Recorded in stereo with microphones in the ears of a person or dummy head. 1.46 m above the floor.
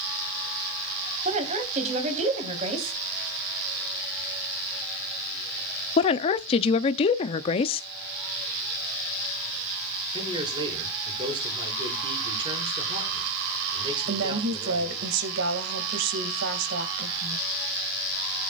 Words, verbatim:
What on earth did you ever do to her, Grace? What on earth did you ever do to her, Grace? Ten years later, the ghost of my good deed returns to haunt me and makes me. And then he fled, and Sir Galahad pursued fast after him.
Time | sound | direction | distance
1.2 | a woman speaking | 40° right (ahead or behind) | 3.5 m
6.0 | a woman speaking | 35° left (ahead or behind) | 0.6 m
10.1 | a man speaking | 30° right (ahead or behind) | 5 m
14.1 | a woman speaking | 70° right (ahead or behind) | 2 m